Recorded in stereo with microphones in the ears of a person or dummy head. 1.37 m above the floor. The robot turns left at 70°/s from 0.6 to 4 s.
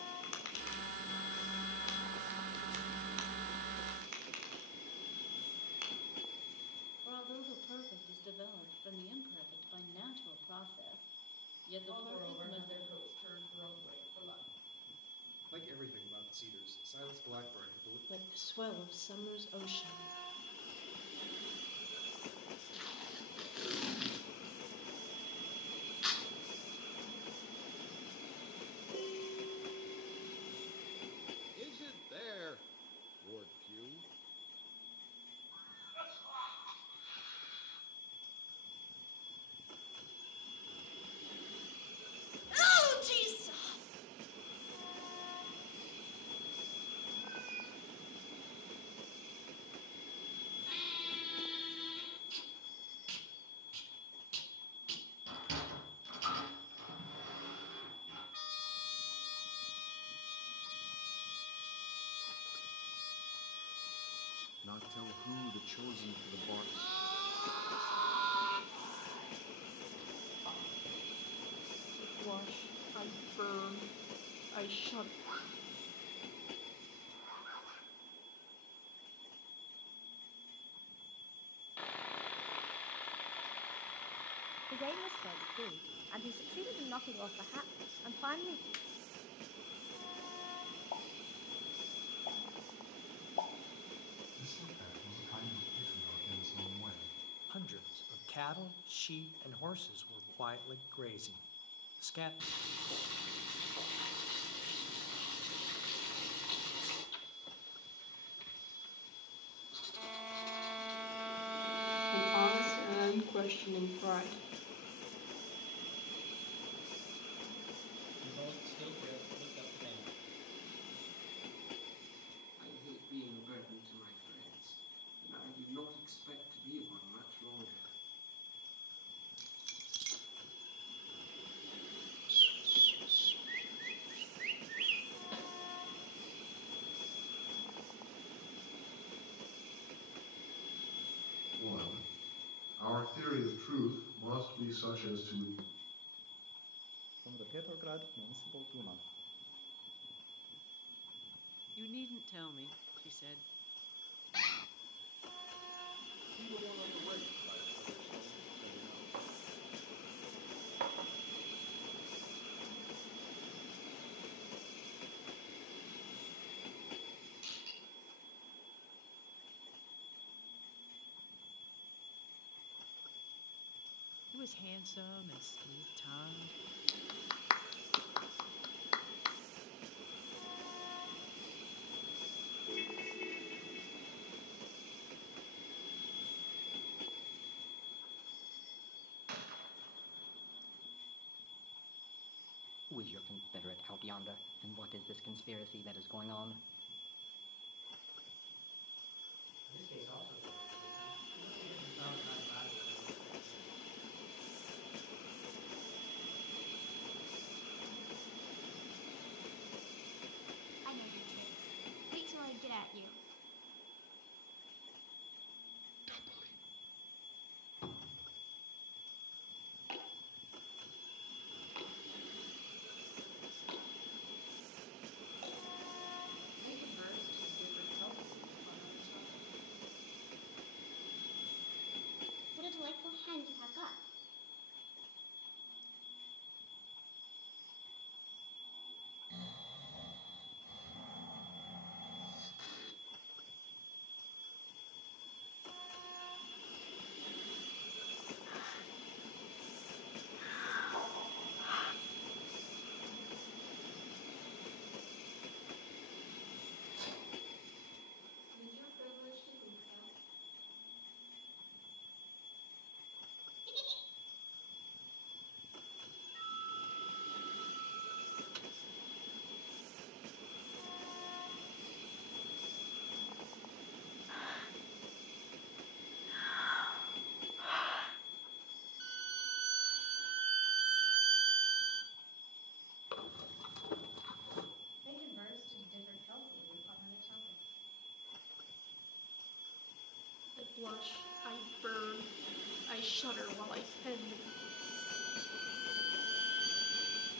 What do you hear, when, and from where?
0.2 s tapping: 70° left (ahead or behind), 3 m; by 5.9 s 50° right (ahead or behind), 3 m
7.0 s a woman speaking: 30° left (ahead or behind), 3 m
11.9 s a woman speaking: 45° right (ahead or behind), 6 m
15.5 s a man speaking: 50° right (ahead or behind), 4 m
18.1 s a woman speaking: 30° left (ahead or behind), 3.5 m
22.7 s tape being pulled: centre (ahead or behind), 2.5 m
28.9 s a bell: 25° right (ahead or behind), 7.5 m
31.6 s a man speaking: centre (ahead or behind), 0.9 m
35.5 s a cough: 55° right (ahead or behind), 8.5 m
42.4 s a shout: 70° left (ahead or behind), 3 m
47.1 s a cat meowing: 45° right (ahead or behind), 2.5 m
50.7 s a squeak: centre (ahead or behind), 1.6 m
52.3 s tape being pulled: 75° right (ahead or behind), 3 m
55.3 s a sliding door: 70° right (ahead or behind), 4.5 m
58.3 s a trumpet: 50° left (ahead or behind), 0.7 m
64.6 s a man speaking: 80° left, 1.3 m
66.7 s a scream: 80° right, 2.5 m
68.7 s whispering: 40° right (ahead or behind), 6.5 m
72.0 s a woman speaking: 35° left (ahead or behind), 1.6 m
75.2 s a zipper: 75° right (ahead or behind), 6 m
81.8 s sawing: 10° left (ahead or behind), 0.7 m
84.7 s a woman speaking: 10° right (ahead or behind), 1.0 m
88.7 s laughter: 45° left (ahead or behind), 0.7 m
90.9 s a pop: 50° left (ahead or behind), 1.8 m
94.4 s a man speaking: 45° right (ahead or behind), 9.5 m
97.5 s a man speaking: 70° left (ahead or behind), 1.2 m
102.4 s boiling: 25° right (ahead or behind), 6.5 m
107.1 s writing: 20° left (ahead or behind), 3.5 m
110.0 s a violin: 5° right (ahead or behind), 0.5 m
112.1 s a woman speaking: 50° left (ahead or behind), 2.5 m
118.2 s a man speaking: 35° right (ahead or behind), 5.5 m
122.6 s a man speaking: 60° right (ahead or behind), 9.5 m
129.4 s keys jangling: 65° right (ahead or behind), 1.1 m
132.3 s a bird: 45° right (ahead or behind), 2 m
135.3 s a snare drum: 10° right (ahead or behind), 3.5 m
141.6 s a man speaking: 70° right (ahead or behind), 8 m
145.6 s a thud: 50° right (ahead or behind), 0.9 m
147.2 s a man speaking: 40° right (ahead or behind), 1.5 m
151.8 s a woman speaking: 10° left (ahead or behind), 0.7 m
154.3 s a bird: 20° left (ahead or behind), 0.6 m
156.4 s a man speaking: 40° right (ahead or behind), 2.5 m
159.1 s a clink: 45° right (ahead or behind), 0.8 m
167.4 s crushing: 55° right (ahead or behind), 8 m
174.3 s a woman speaking: 55° left (ahead or behind), 0.8 m
176.9 s a clap: 30° left (ahead or behind), 1.0 m
182.7 s a ringtone: 10° left (ahead or behind), 1.9 m
189.3 s a gunshot: 50° right (ahead or behind), 0.9 m
192.9 s a man speaking: 10° left (ahead or behind), 1.3 m
199.7 s a man speaking: 70° right (ahead or behind), 5 m
210.8 s a woman speaking: 80° right, 1.1 m
216.1 s whispering: 40° right (ahead or behind), 1.6 m
217.8 s a cupboard door: 35° left (ahead or behind), 1.8 m
219.9 s chopping: 40° right (ahead or behind), 5 m
226.6 s a woman speaking: 75° right (ahead or behind), 4 m
232.6 s a woman speaking: 30° right (ahead or behind), 4 m
239.3 s snoring: 60° right (ahead or behind), 6.5 m
242.6 s an explosion: 70° left (ahead or behind), 3 m
248.5 s breathing: 80° left, 1.4 m
250.9 s tapping: 75° right (ahead or behind), 5 m
256.8 s cutlery clinking: 80° right, 4.5 m
258.5 s a woman speaking: 80° right, 5 m
263.7 s a giggle: 30° right (ahead or behind), 6 m
266.3 s a flute: 50° right (ahead or behind), 1.8 m
268.5 s a microwave: 90° right, 0.8 m
274.3 s breathing: centre (ahead or behind), 1.0 m
279.0 s a violin: 60° right (ahead or behind), 1.1 m
283.1 s breathing: 70° left (ahead or behind), 1.8 m
285.1 s a woman speaking: 50° right (ahead or behind), 6.5 m
290.6 s a woman speaking: centre (ahead or behind), 3 m
294.5 s a violin: centre (ahead or behind), 2.5 m